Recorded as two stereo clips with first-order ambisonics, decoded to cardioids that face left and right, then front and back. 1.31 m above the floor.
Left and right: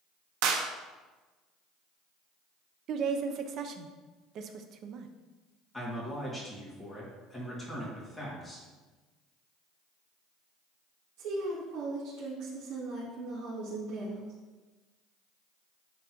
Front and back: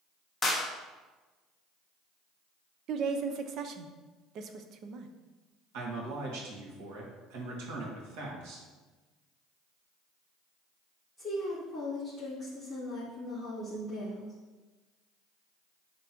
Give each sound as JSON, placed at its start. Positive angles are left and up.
{"t": 0.4, "sound": "a clap", "azimuth_deg": -80, "distance_m": 1.0}
{"t": 2.9, "sound": "a woman speaking", "azimuth_deg": -135, "distance_m": 0.6}
{"t": 5.7, "sound": "a man speaking", "azimuth_deg": 175, "distance_m": 2.5}
{"t": 11.2, "sound": "a woman speaking", "azimuth_deg": -90, "distance_m": 2.5}